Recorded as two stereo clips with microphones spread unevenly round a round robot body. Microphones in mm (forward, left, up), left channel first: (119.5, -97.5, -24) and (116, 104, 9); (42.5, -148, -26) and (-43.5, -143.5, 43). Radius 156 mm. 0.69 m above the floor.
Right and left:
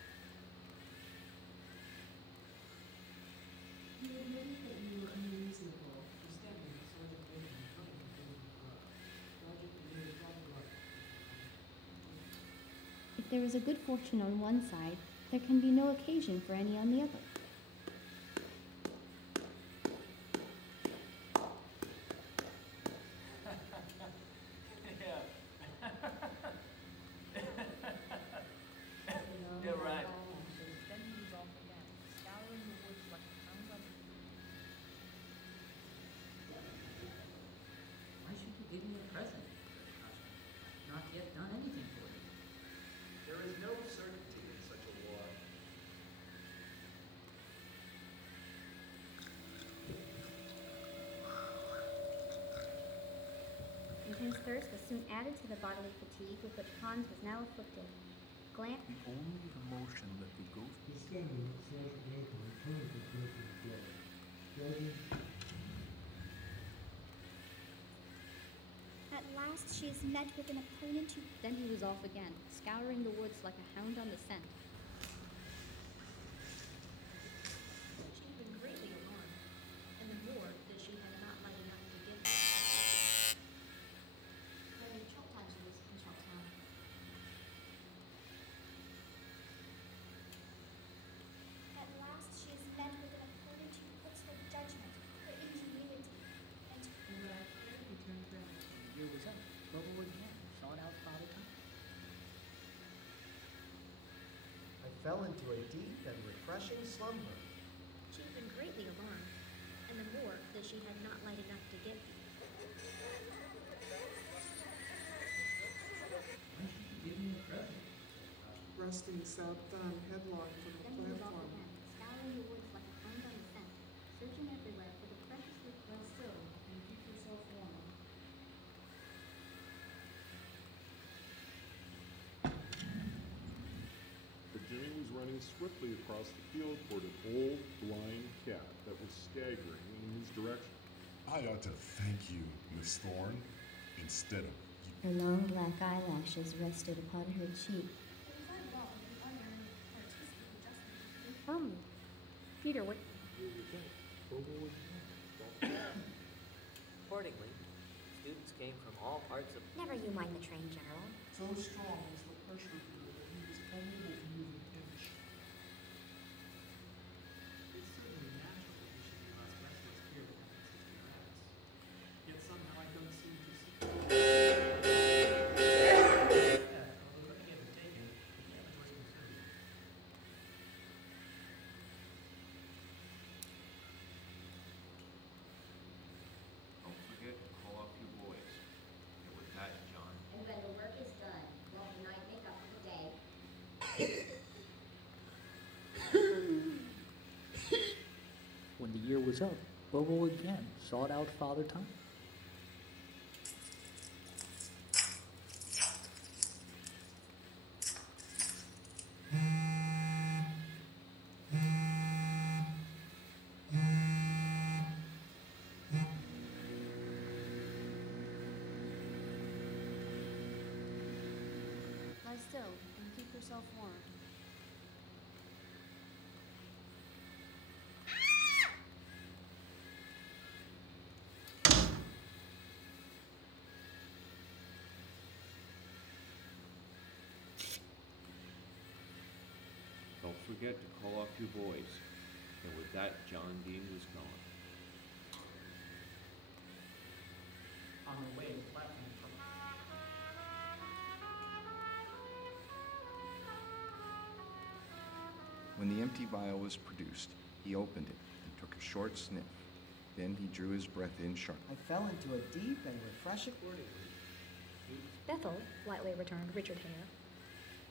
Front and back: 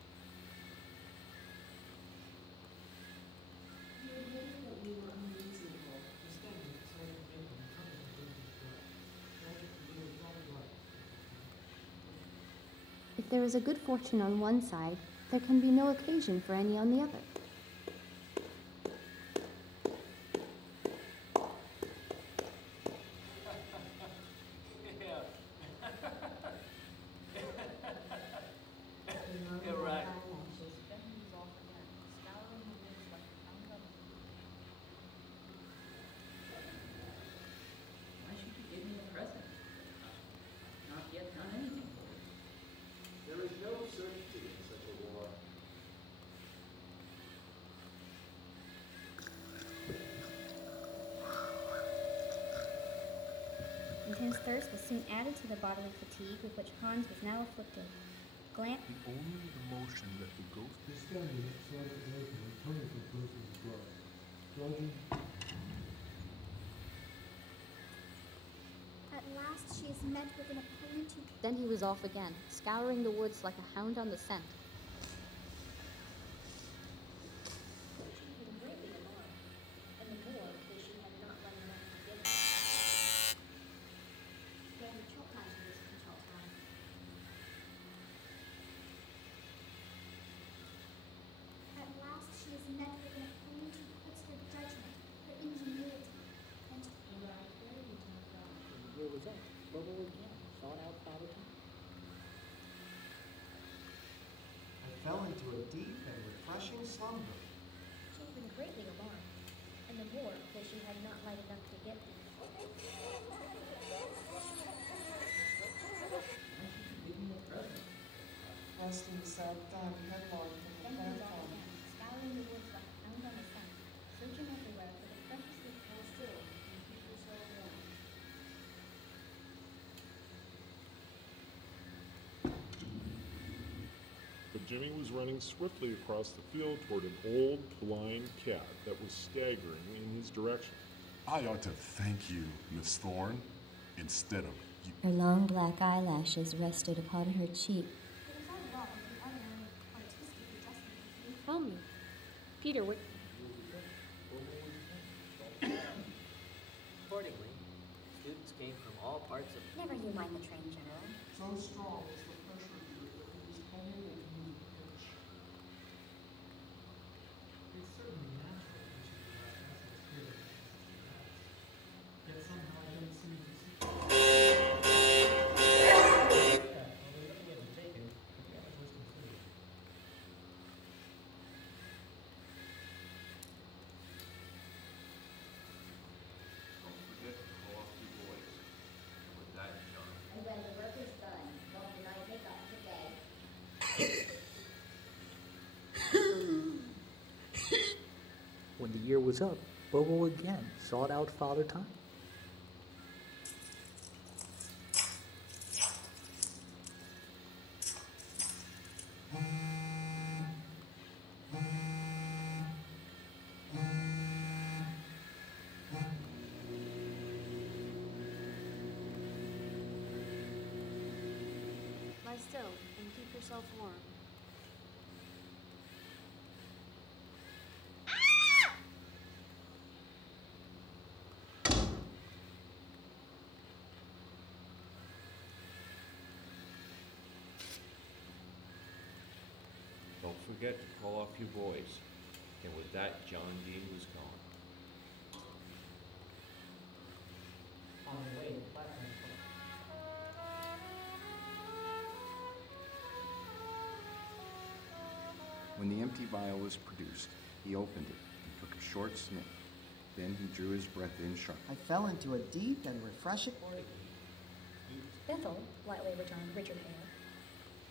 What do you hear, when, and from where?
4.0 s a woman speaking: 65° left, 9.5 m
6.2 s a man speaking: 20° right, 6.5 m
13.2 s a woman speaking: 85° right, 0.6 m
17.4 s a clap: 110° left, 1.1 m
23.1 s laughter: 10° right, 6.5 m
29.3 s a woman speaking: 25° right, 4 m
30.9 s a woman speaking: straight ahead, 3.5 m
34.0 s a splash: 60° left, 8 m
38.2 s a man speaking: 15° left, 7.5 m
43.3 s a man speaking: 85° left, 7 m
49.2 s chewing: 60° right, 2 m
54.0 s a woman speaking: 170° right, 0.9 m
58.9 s a man speaking: 70° right, 0.7 m
60.9 s a man speaking: 50° right, 5.5 m
65.1 s a drawer: 60° right, 1.5 m
69.1 s a woman speaking: 30° left, 1.2 m
71.4 s a woman speaking: 95° right, 0.7 m
74.7 s footsteps: 90° left, 3 m; by 78.0 s 70° left, 7.5 m
78.1 s a woman speaking: 90° left, 3 m
82.2 s a buzzer: 30° right, 0.6 m
84.8 s a woman speaking: 25° left, 9 m
91.8 s a woman speaking: 30° left, 4.5 m
97.1 s a woman speaking: 55° left, 9 m
98.7 s a man speaking: 100° left, 1.2 m
104.8 s a man speaking: 140° left, 1.7 m
108.1 s a woman speaking: 75° left, 2 m
112.3 s a squeak: 60° right, 0.6 m
116.5 s a man speaking: 50° left, 9.5 m
118.8 s a woman speaking: 130° left, 1.7 m
120.8 s a woman speaking: 135° left, 1.5 m
125.9 s a woman speaking: 10° left, 10 m
132.4 s a drawer: 80° left, 1.0 m
134.5 s a man speaking: 135° right, 0.5 m
141.3 s a man speaking: 70° right, 1.3 m
145.0 s a woman speaking: 125° right, 0.8 m
148.2 s a woman speaking: 40° right, 6 m
151.5 s a woman speaking: 120° right, 0.6 m
153.1 s a man speaking: 25° left, 1.8 m
155.6 s a cough: 10° right, 4.5 m
157.1 s a man speaking: 15° right, 2 m
159.8 s a woman speaking: 5° right, 2.5 m
161.3 s a woman speaking: 45° left, 5.5 m
167.7 s a man speaking: 110° left, 4.5 m
173.8 s an alarm: 160° left, 0.8 m
176.7 s a man speaking: 110° left, 4 m
183.4 s scissors: 60° left, 2 m
186.8 s a man speaking: 5° left, 8 m
190.3 s a woman speaking: 45° left, 9.5 m
193.8 s a gasp: 165° left, 0.7 m
198.8 s a man speaking: 75° right, 0.7 m
203.4 s tearing paper: straight ahead, 4 m
209.3 s a phone buzzing: 40° left, 4 m
216.2 s a microwave: 105° left, 0.6 m
222.2 s a woman speaking: 40° right, 1.2 m
228.1 s a scream: 60° right, 1.5 m
231.7 s a door slam: 75° left, 0.7 m
237.6 s tearing paper: 30° left, 1.0 m
240.2 s a man speaking: 150° left, 0.8 m
245.3 s a snare drum: 130° left, 3.5 m
248.1 s a man speaking: 105° left, 4 m
249.4 s a trumpet: 85° left, 3.5 m
255.8 s a man speaking: 30° right, 0.7 m
261.7 s a man speaking: 110° right, 1.0 m
263.6 s a man speaking: 130° left, 1.6 m
265.3 s a woman speaking: 5° left, 2 m